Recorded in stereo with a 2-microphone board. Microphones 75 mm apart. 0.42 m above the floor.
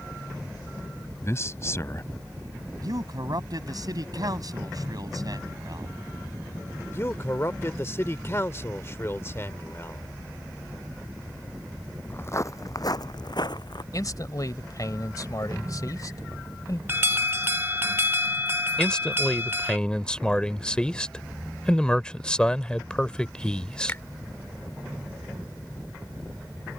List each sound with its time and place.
1.2 s a man speaking: 35° left (ahead or behind)
2.8 s a man speaking: 55° right (ahead or behind)
6.9 s a man speaking: 35° left (ahead or behind)
12.1 s footsteps: 30° left (ahead or behind); by 13.8 s 75° left (ahead or behind)
13.9 s a man speaking: 50° left (ahead or behind)
16.9 s an alarm: 30° right (ahead or behind)
18.8 s a man speaking: 10° left (ahead or behind)
23.9 s a finger snap: 35° left (ahead or behind)